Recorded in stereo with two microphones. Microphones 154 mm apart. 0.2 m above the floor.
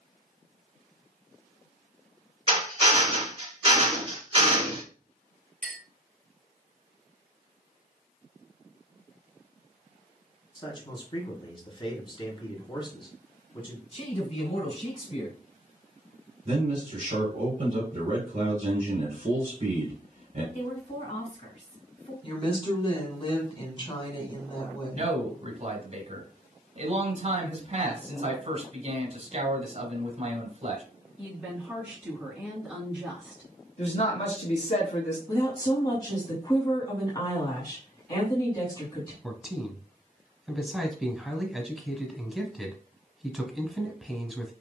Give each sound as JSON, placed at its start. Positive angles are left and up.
{"t": 2.5, "sound": "a drill", "side_deg": -35, "distance_m": 3.0}
{"t": 5.6, "sound": "a clink", "side_deg": -65, "distance_m": 2.0}
{"t": 10.6, "sound": "a man speaking", "side_deg": 30, "distance_m": 1.5}
{"t": 13.9, "sound": "a man speaking", "side_deg": 45, "distance_m": 2.0}
{"t": 16.4, "sound": "a man speaking", "side_deg": -45, "distance_m": 3.5}
{"t": 20.5, "sound": "a woman speaking", "side_deg": 45, "distance_m": 2.5}
{"t": 22.2, "sound": "a woman speaking", "side_deg": 35, "distance_m": 1.7}
{"t": 24.9, "sound": "a man speaking", "side_deg": -45, "distance_m": 1.4}
{"t": 31.2, "sound": "a woman speaking", "side_deg": -15, "distance_m": 2.0}
{"t": 33.8, "sound": "a woman speaking", "side_deg": 50, "distance_m": 1.5}
{"t": 35.3, "sound": "a woman speaking", "side_deg": 25, "distance_m": 2.0}
{"t": 39.2, "sound": "a man speaking", "side_deg": 0, "distance_m": 1.0}